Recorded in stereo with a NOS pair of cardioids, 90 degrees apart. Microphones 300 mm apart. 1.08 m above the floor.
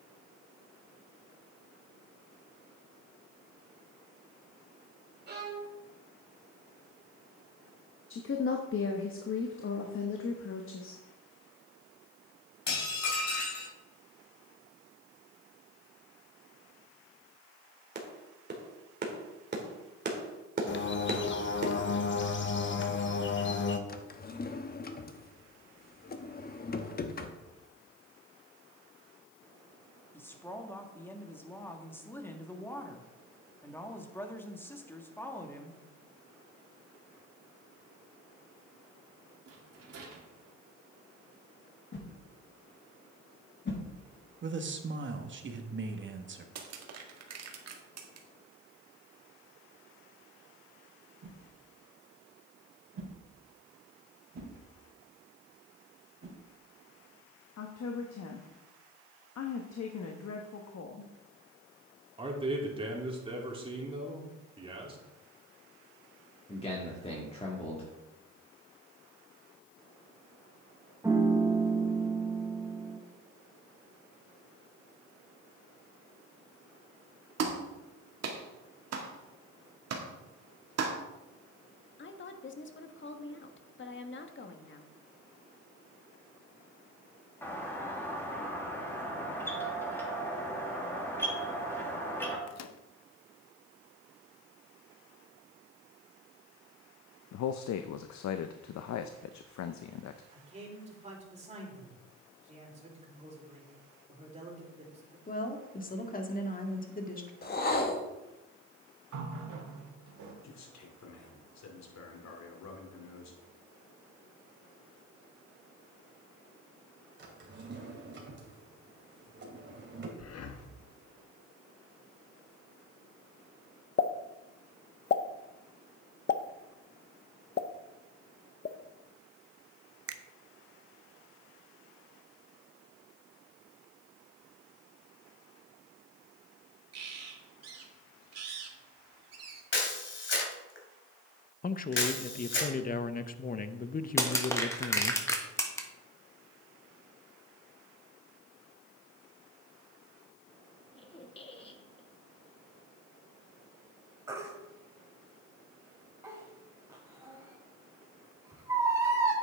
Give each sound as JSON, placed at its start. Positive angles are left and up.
{"t": 5.3, "sound": "a violin", "azimuth_deg": -35, "distance_m": 1.9}
{"t": 8.1, "sound": "a woman speaking", "azimuth_deg": 45, "distance_m": 1.1}
{"t": 12.7, "sound": "dishes clattering", "azimuth_deg": 60, "distance_m": 4.0}
{"t": 17.9, "sound": "a clap", "azimuth_deg": -35, "distance_m": 2.5}
{"t": 20.7, "sound": "a bird", "azimuth_deg": 40, "distance_m": 1.1}
{"t": 23.9, "sound": "a drawer", "azimuth_deg": 30, "distance_m": 1.0}
{"t": 30.1, "sound": "a woman speaking", "azimuth_deg": 5, "distance_m": 1.7}
{"t": 39.5, "sound": "a rattle", "azimuth_deg": -50, "distance_m": 3.0}
{"t": 41.9, "sound": "a whoosh", "azimuth_deg": 40, "distance_m": 2.0}
{"t": 44.4, "sound": "a man speaking", "azimuth_deg": -40, "distance_m": 1.5}
{"t": 46.5, "sound": "crushing", "azimuth_deg": -55, "distance_m": 1.8}
{"t": 51.2, "sound": "a whoosh", "azimuth_deg": -45, "distance_m": 3.5}
{"t": 57.6, "sound": "a woman speaking", "azimuth_deg": 55, "distance_m": 1.4}
{"t": 62.2, "sound": "a man speaking", "azimuth_deg": -20, "distance_m": 3.0}
{"t": 66.5, "sound": "a man speaking", "azimuth_deg": 20, "distance_m": 2.0}
{"t": 71.0, "sound": "a piano", "azimuth_deg": -10, "distance_m": 1.4}
{"t": 77.4, "sound": "a clap", "azimuth_deg": -55, "distance_m": 2.0}
{"t": 82.0, "sound": "a woman speaking", "azimuth_deg": 40, "distance_m": 1.4}
{"t": 87.4, "sound": "a doorbell", "azimuth_deg": 10, "distance_m": 3.0}
{"t": 92.5, "sound": "a microwave", "azimuth_deg": 60, "distance_m": 0.7}
{"t": 97.3, "sound": "a man speaking", "azimuth_deg": 65, "distance_m": 0.6}
{"t": 100.3, "sound": "a man speaking", "azimuth_deg": -20, "distance_m": 4.0}
{"t": 105.3, "sound": "a woman speaking", "azimuth_deg": 30, "distance_m": 2.0}
{"t": 107.4, "sound": "a whoosh", "azimuth_deg": 30, "distance_m": 1.5}
{"t": 109.1, "sound": "a running tap", "azimuth_deg": -65, "distance_m": 2.5}
{"t": 110.4, "sound": "a man speaking", "azimuth_deg": 60, "distance_m": 3.0}
{"t": 117.2, "sound": "a drawer", "azimuth_deg": -40, "distance_m": 3.0}
{"t": 120.2, "sound": "breathing", "azimuth_deg": 55, "distance_m": 1.1}
{"t": 124.0, "sound": "a pop", "azimuth_deg": 35, "distance_m": 0.7}
{"t": 130.1, "sound": "a finger snap", "azimuth_deg": -50, "distance_m": 0.9}
{"t": 136.9, "sound": "a bird", "azimuth_deg": -55, "distance_m": 2.0}
{"t": 139.7, "sound": "a camera shutter", "azimuth_deg": 40, "distance_m": 3.0}
{"t": 141.6, "sound": "a man speaking", "azimuth_deg": 30, "distance_m": 0.7}
{"t": 144.2, "sound": "crushing", "azimuth_deg": 10, "distance_m": 1.4}
{"t": 150.9, "sound": "a squeak", "azimuth_deg": 20, "distance_m": 1.1}
{"t": 154.3, "sound": "a baby crying", "azimuth_deg": -10, "distance_m": 3.0}